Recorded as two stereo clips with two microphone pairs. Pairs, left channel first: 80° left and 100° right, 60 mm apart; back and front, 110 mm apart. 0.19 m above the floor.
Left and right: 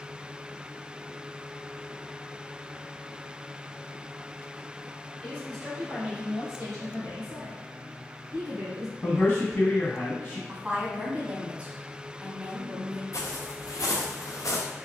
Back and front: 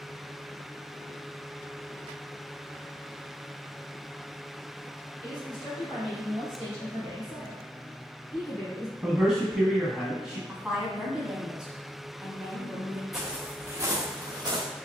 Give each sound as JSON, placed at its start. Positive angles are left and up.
{"t": 5.2, "sound": "a woman speaking", "azimuth_deg": 160, "distance_m": 1.4}
{"t": 9.0, "sound": "a man speaking", "azimuth_deg": 75, "distance_m": 1.1}
{"t": 10.5, "sound": "a woman speaking", "azimuth_deg": -70, "distance_m": 1.0}
{"t": 13.1, "sound": "footsteps", "azimuth_deg": 90, "distance_m": 0.9}